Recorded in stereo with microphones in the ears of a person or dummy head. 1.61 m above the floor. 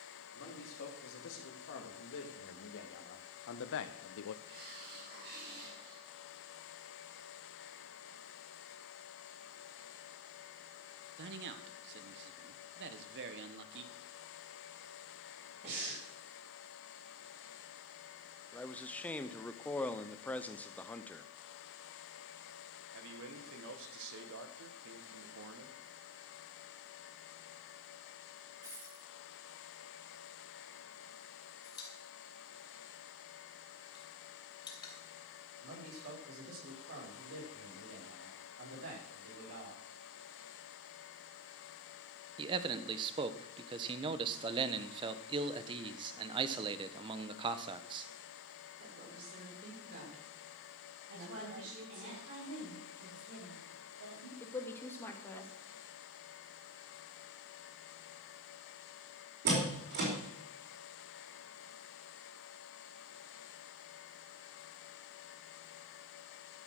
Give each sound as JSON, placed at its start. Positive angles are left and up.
{"t": 0.3, "sound": "a man speaking", "side_deg": 65, "distance_m": 3.5}
{"t": 4.5, "sound": "a hiss", "side_deg": -55, "distance_m": 6.0}
{"t": 11.2, "sound": "a man speaking", "side_deg": -60, "distance_m": 1.2}
{"t": 15.6, "sound": "breathing", "side_deg": -55, "distance_m": 7.5}
{"t": 18.5, "sound": "a man speaking", "side_deg": 10, "distance_m": 0.8}
{"t": 22.9, "sound": "a man speaking", "side_deg": -65, "distance_m": 1.7}
{"t": 28.6, "sound": "a dropped coin", "side_deg": -20, "distance_m": 4.0}
{"t": 31.6, "sound": "a pop", "side_deg": 25, "distance_m": 3.0}
{"t": 35.6, "sound": "a man speaking", "side_deg": -80, "distance_m": 6.0}
{"t": 42.4, "sound": "a man speaking", "side_deg": -25, "distance_m": 1.0}
{"t": 48.8, "sound": "a woman speaking", "side_deg": -50, "distance_m": 6.0}
{"t": 51.1, "sound": "a woman speaking", "side_deg": -80, "distance_m": 8.0}
{"t": 54.4, "sound": "a woman speaking", "side_deg": 15, "distance_m": 2.5}
{"t": 59.5, "sound": "a door slam", "side_deg": -55, "distance_m": 4.5}